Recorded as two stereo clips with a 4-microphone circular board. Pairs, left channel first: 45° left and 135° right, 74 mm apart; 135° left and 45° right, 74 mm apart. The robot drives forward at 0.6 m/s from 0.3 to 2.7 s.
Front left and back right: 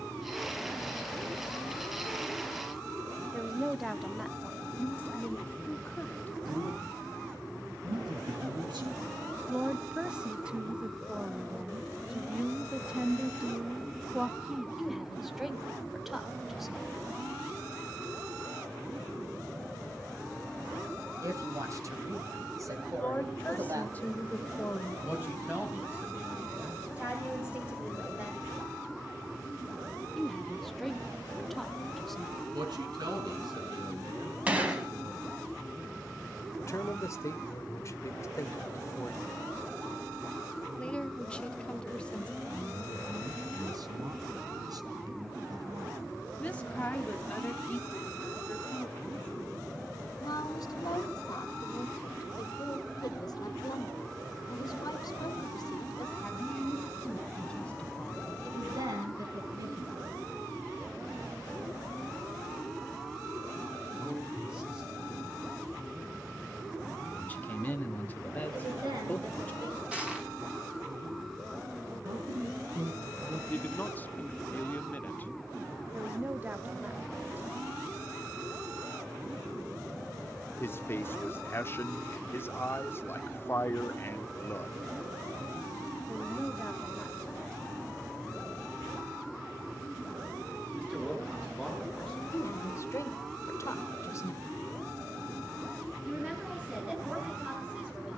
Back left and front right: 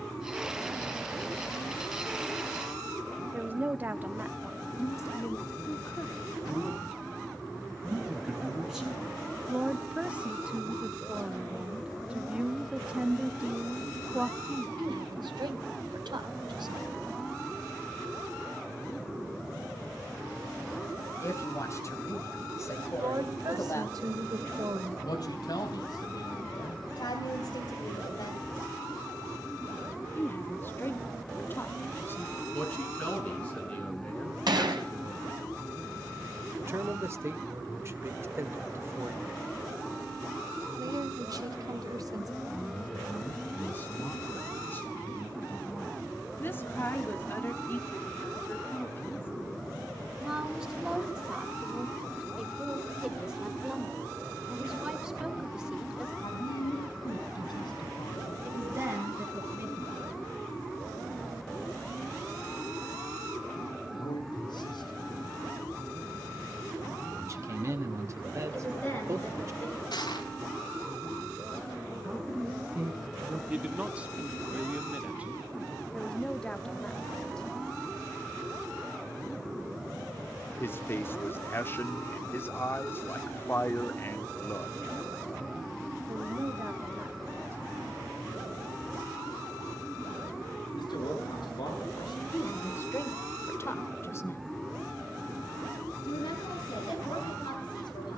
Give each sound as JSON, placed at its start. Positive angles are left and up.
{"t": 3.3, "sound": "a woman speaking", "azimuth_deg": -50, "distance_m": 0.9}
{"t": 4.8, "sound": "a woman speaking", "azimuth_deg": 100, "distance_m": 1.3}
{"t": 6.5, "sound": "a man speaking", "azimuth_deg": -130, "distance_m": 6.5}
{"t": 9.5, "sound": "a woman speaking", "azimuth_deg": -85, "distance_m": 0.7}
{"t": 14.8, "sound": "a woman speaking", "azimuth_deg": -50, "distance_m": 3.0}
{"t": 21.2, "sound": "a woman speaking", "azimuth_deg": -175, "distance_m": 4.0}
{"t": 23.0, "sound": "a woman speaking", "azimuth_deg": -20, "distance_m": 2.5}
{"t": 25.0, "sound": "a man speaking", "azimuth_deg": 155, "distance_m": 3.5}
{"t": 27.0, "sound": "a woman speaking", "azimuth_deg": 155, "distance_m": 3.0}
{"t": 30.1, "sound": "a woman speaking", "azimuth_deg": 130, "distance_m": 0.9}
{"t": 32.5, "sound": "a man speaking", "azimuth_deg": -155, "distance_m": 6.5}
{"t": 34.5, "sound": "a gunshot", "azimuth_deg": -65, "distance_m": 2.0}
{"t": 36.6, "sound": "a man speaking", "azimuth_deg": 5, "distance_m": 1.6}
{"t": 40.8, "sound": "a woman speaking", "azimuth_deg": -30, "distance_m": 1.4}
{"t": 42.5, "sound": "a man speaking", "azimuth_deg": -160, "distance_m": 3.5}
{"t": 46.4, "sound": "a woman speaking", "azimuth_deg": 100, "distance_m": 1.5}
{"t": 50.2, "sound": "a woman speaking", "azimuth_deg": 30, "distance_m": 2.0}
{"t": 56.2, "sound": "a woman speaking", "azimuth_deg": 125, "distance_m": 4.5}
{"t": 58.4, "sound": "a woman speaking", "azimuth_deg": -105, "distance_m": 5.0}
{"t": 63.9, "sound": "a man speaking", "azimuth_deg": 145, "distance_m": 5.5}
{"t": 67.1, "sound": "a man speaking", "azimuth_deg": -10, "distance_m": 1.9}
{"t": 68.5, "sound": "a woman speaking", "azimuth_deg": -155, "distance_m": 9.0}
{"t": 69.9, "sound": "crushing", "azimuth_deg": 150, "distance_m": 5.0}
{"t": 72.0, "sound": "a woman speaking", "azimuth_deg": -115, "distance_m": 5.5}
{"t": 73.5, "sound": "a man speaking", "azimuth_deg": 10, "distance_m": 0.7}
{"t": 75.9, "sound": "a woman speaking", "azimuth_deg": -160, "distance_m": 0.6}
{"t": 80.6, "sound": "a man speaking", "azimuth_deg": 90, "distance_m": 1.0}
{"t": 86.1, "sound": "a woman speaking", "azimuth_deg": -25, "distance_m": 1.1}
{"t": 90.7, "sound": "a man speaking", "azimuth_deg": 150, "distance_m": 7.0}
{"t": 92.3, "sound": "a woman speaking", "azimuth_deg": 85, "distance_m": 1.6}
{"t": 96.0, "sound": "a woman speaking", "azimuth_deg": 150, "distance_m": 8.5}